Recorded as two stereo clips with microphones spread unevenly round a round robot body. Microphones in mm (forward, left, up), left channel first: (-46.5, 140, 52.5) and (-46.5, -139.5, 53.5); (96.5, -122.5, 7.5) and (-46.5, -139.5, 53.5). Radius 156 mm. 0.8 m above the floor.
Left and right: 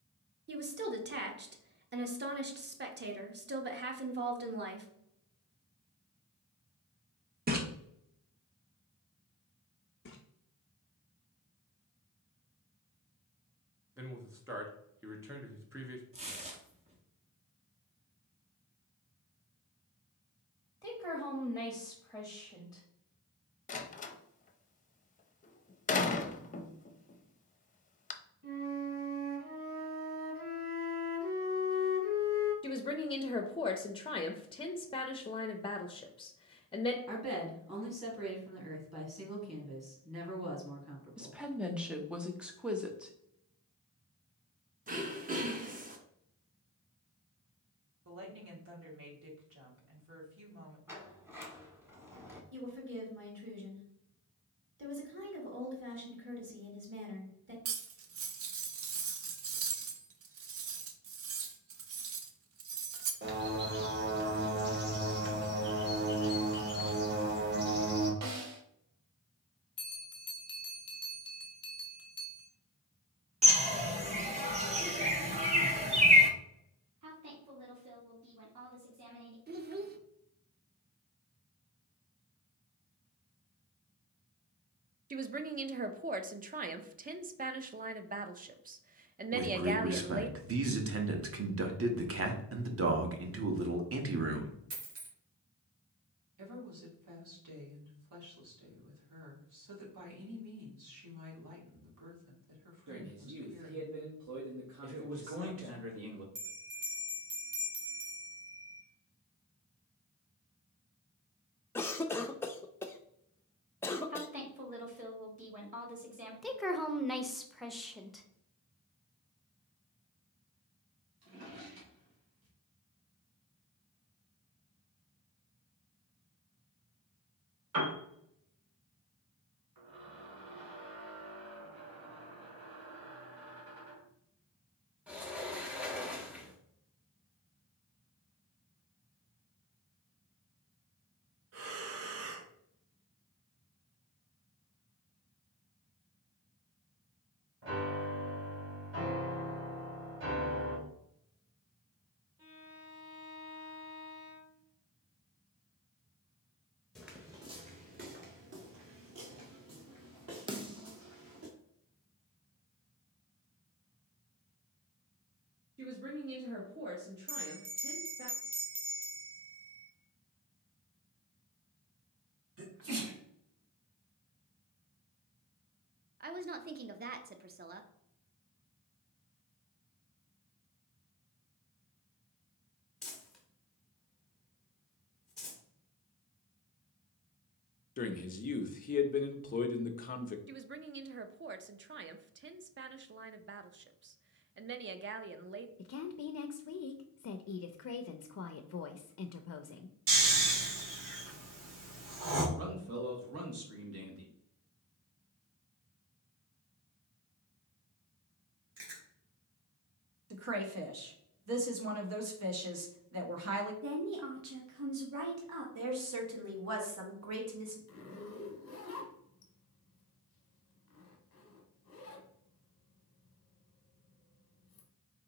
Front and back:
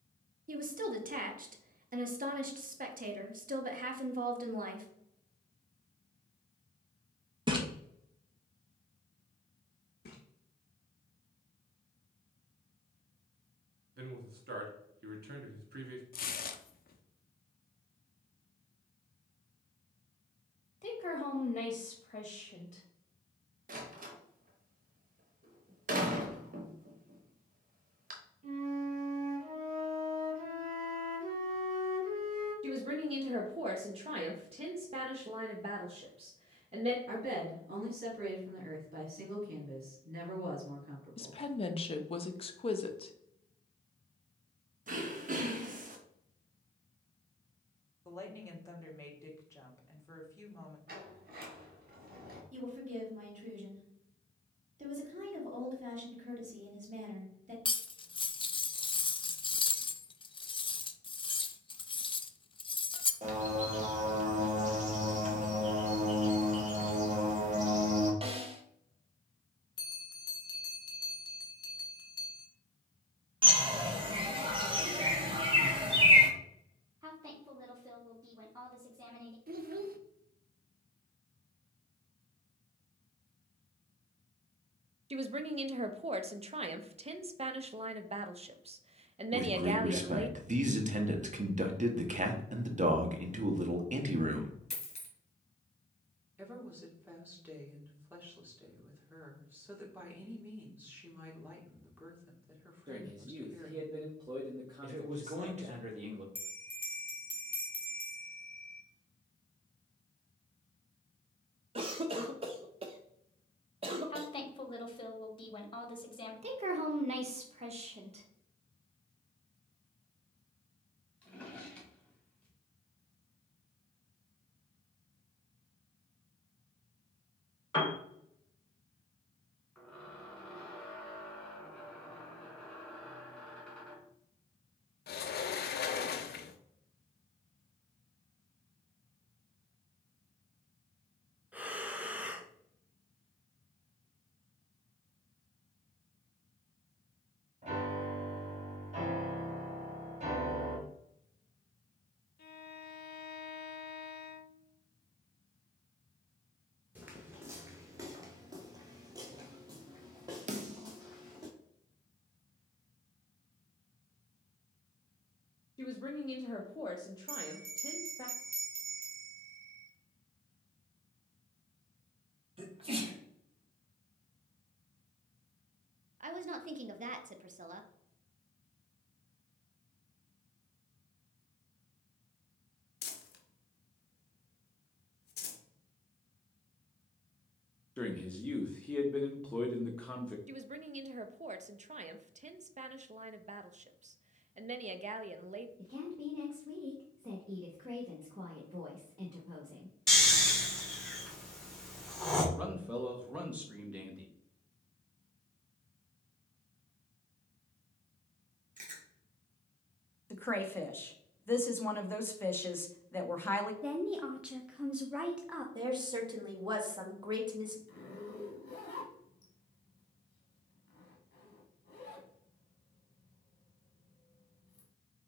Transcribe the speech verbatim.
He was still detached, an astonished spectator, still but half involved in life. Then with a start, he returned to his previous... Take her home nice present. She was bringing into her ports in triumph ten Spanish line of battleships. And then our bed, only separated from the earth by a single canvas, never was more comfortable. His penmanship was exquisite. The lightning and thunder made Dick jump, and for a few moments... You will forgive my intrusion. There was a kind of old-fashioned courtesy in his manner that... She was bringing into her ports in triumph ten Spanish line of battleships, and many a galleon. With great respect, these attendants conducted the cat and the dog into a little anteroom. Ever was it fast day and fleshless day with her, so that by any means she might lighten the burthen that her friend During his youth, carry. He had been employed in the country. If it was going to enter the English... when all this exam... Take her home nice present. She was bringing into her ports in triumph ten Spanish... I was not thinking of that, said Priscilla. During his youth, he had been employed in the convict... She was bringing into her ports in triumph ten Spanish line of battleships, and many a galleon late... It can't be next week, said Edith Craven's quiet voice, interposing. Run, fellows, run, screamed Andy. The crayfish. This is one of those fishes that were highly... Then the archer comes right up. There certainly was some greatness...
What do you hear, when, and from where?
0.5 s a woman speaking: 140° right, 1.1 m
7.5 s a splash: 110° right, 1.2 m
10.1 s a splash: 40° left, 0.5 m
14.0 s a man speaking: 170° right, 1.5 m
16.1 s tearing paper: 20° right, 0.6 m
20.8 s a woman speaking: 5° right, 1.0 m
23.7 s a door slam: 145° left, 0.6 m
28.4 s a flute: 145° right, 2 m
32.6 s a woman speaking: 145° left, 0.6 m
37.1 s a woman speaking: 155° right, 1.9 m
41.2 s a woman speaking: 5° right, 0.6 m
44.9 s throat clearing: 145° right, 1.0 m
48.0 s a woman speaking: 50° right, 1.8 m
50.9 s a sliding door: 170° right, 1.1 m
52.5 s a woman speaking: 135° right, 2.5 m
57.6 s cutlery clinking: 45° right, 0.5 m
63.2 s a bird: 135° right, 1.4 m
68.2 s a snare drum: 120° right, 1.0 m
69.8 s a bell: 25° left, 0.6 m
73.4 s a bird: 120° right, 1.1 m
77.0 s a woman speaking: 100° right, 1.6 m
79.5 s a child speaking: 145° right, 0.8 m
85.1 s a woman speaking: 125° right, 0.6 m
89.3 s a man speaking: 130° right, 1.1 m
94.7 s a dropped coin: 40° right, 2 m
96.4 s a woman speaking: 90° right, 2.5 m
102.9 s a man speaking: 105° right, 1.2 m
104.8 s a man speaking: 130° right, 2 m
106.3 s a bell: 55° right, 1.2 m
111.8 s a cough: 160° left, 0.5 m
114.1 s a woman speaking: 30° right, 1.5 m
116.4 s a woman speaking: straight behind, 0.8 m
121.2 s a drawer: 80° right, 2.0 m
127.7 s a piano: 50° right, 2.5 m
129.8 s a squeak: 85° right, 2.0 m
135.1 s a sliding door: 5° right, 0.5 m
141.5 s breathing: 80° right, 0.8 m
147.6 s a piano: 140° right, 2.5 m
152.4 s a violin: 10° right, 0.7 m
156.9 s footsteps: 175° left, 0.8 m; by 161.5 s 115° right, 2.5 m
160.5 s a snare drum: 150° right, 0.8 m
165.8 s a woman speaking: 40° right, 0.9 m
167.3 s a bell: 160° right, 1.0 m
172.6 s a sneeze: 120° right, 2 m
176.2 s a woman speaking: 135° right, 0.6 m
183.0 s crumpling: straight ahead, 0.7 m
188.0 s a man speaking: 55° left, 0.6 m
190.5 s a woman speaking: 125° right, 0.6 m
195.8 s a woman speaking: 110° left, 0.5 m
200.1 s snoring: 80° right, 1.8 m
202.5 s a man speaking: 80° right, 1.6 m
208.8 s chewing: 140° right, 1.6 m
210.3 s a woman speaking: 60° right, 1.2 m
213.8 s a woman speaking: 85° right, 0.8 m
215.8 s a woman speaking: 105° right, 1.5 m
217.9 s a zipper: 45° left, 0.9 m